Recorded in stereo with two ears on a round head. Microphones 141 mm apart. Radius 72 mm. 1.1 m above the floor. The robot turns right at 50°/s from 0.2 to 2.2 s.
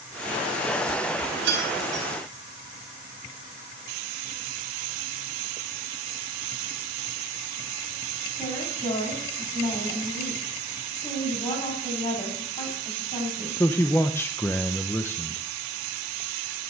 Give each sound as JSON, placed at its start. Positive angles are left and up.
{"t": 1.4, "sound": "keys jangling", "side_deg": -75, "distance_m": 5.0}
{"t": 8.4, "sound": "a woman speaking", "side_deg": 30, "distance_m": 7.0}
{"t": 13.6, "sound": "a man speaking", "side_deg": 15, "distance_m": 0.8}